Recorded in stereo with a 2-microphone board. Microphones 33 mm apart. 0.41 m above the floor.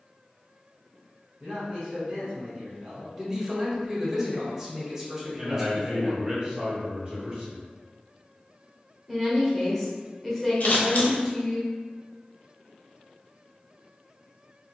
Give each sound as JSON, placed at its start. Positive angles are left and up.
{"t": 1.4, "sound": "a man speaking", "side_deg": -30, "distance_m": 1.4}
{"t": 3.2, "sound": "a man speaking", "side_deg": -10, "distance_m": 1.4}
{"t": 5.4, "sound": "a man speaking", "side_deg": -20, "distance_m": 1.9}
{"t": 9.1, "sound": "a woman speaking", "side_deg": 5, "distance_m": 1.2}
{"t": 10.6, "sound": "scissors", "side_deg": 60, "distance_m": 0.8}